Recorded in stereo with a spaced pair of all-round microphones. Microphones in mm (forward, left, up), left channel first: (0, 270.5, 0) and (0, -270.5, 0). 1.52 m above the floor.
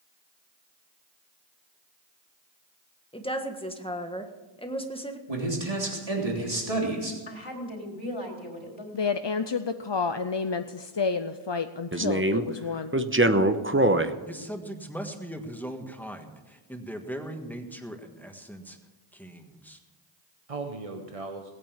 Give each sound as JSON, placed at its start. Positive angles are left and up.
{"t": 3.1, "sound": "a woman speaking", "side_deg": 10, "distance_m": 1.5}
{"t": 5.3, "sound": "a man speaking", "side_deg": -90, "distance_m": 3.5}
{"t": 7.3, "sound": "a woman speaking", "side_deg": 55, "distance_m": 4.0}
{"t": 8.9, "sound": "a woman speaking", "side_deg": 50, "distance_m": 0.6}
{"t": 11.9, "sound": "a man speaking", "side_deg": -20, "distance_m": 0.9}
{"t": 14.3, "sound": "a man speaking", "side_deg": 5, "distance_m": 1.5}
{"t": 20.5, "sound": "a man speaking", "side_deg": -75, "distance_m": 1.2}